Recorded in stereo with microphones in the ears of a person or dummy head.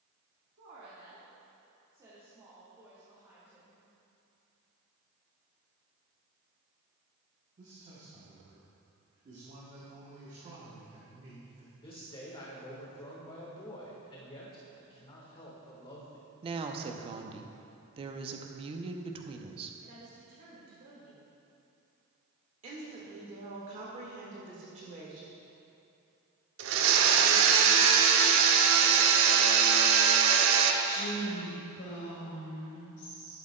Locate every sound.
0.6 s a woman speaking: 60° right (ahead or behind), 1.0 m; by 3.8 s 5° right (ahead or behind), 2 m
7.6 s a man speaking: 40° right (ahead or behind), 1.1 m
11.8 s a man speaking: 30° left (ahead or behind), 1.5 m
16.4 s a woman speaking: 30° right (ahead or behind), 0.7 m
19.8 s a woman speaking: 45° right (ahead or behind), 1.3 m
22.6 s a woman speaking: 40° right (ahead or behind), 1.7 m
26.6 s a blender: 70° right (ahead or behind), 0.8 m
30.8 s a woman speaking: 60° left (ahead or behind), 2 m